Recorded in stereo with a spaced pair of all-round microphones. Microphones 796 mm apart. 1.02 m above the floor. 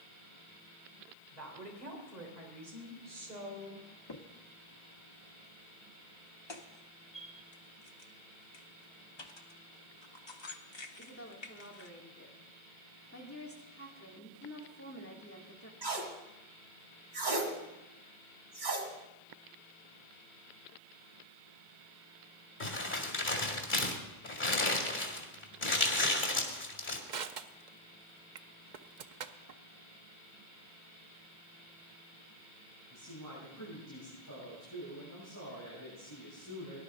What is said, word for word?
That would account for it, I reasoned. So Isabella corroborated it. My dearest Catherine, you cannot form an idea of the depth. You seem like a pretty decent fellow, too, and I'm sorry I didn't see you sooner.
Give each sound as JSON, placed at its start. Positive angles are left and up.
{"t": 1.3, "sound": "a woman speaking", "side_deg": -55, "distance_m": 3.5}
{"t": 4.1, "sound": "a crack", "side_deg": 35, "distance_m": 1.0}
{"t": 11.0, "sound": "a woman speaking", "side_deg": 15, "distance_m": 2.5}
{"t": 15.8, "sound": "tape being pulled", "side_deg": -70, "distance_m": 2.0}
{"t": 22.6, "sound": "crumpling", "side_deg": 75, "distance_m": 2.0}
{"t": 27.1, "sound": "crushing", "side_deg": -70, "distance_m": 0.8}
{"t": 32.9, "sound": "a man speaking", "side_deg": 20, "distance_m": 7.0}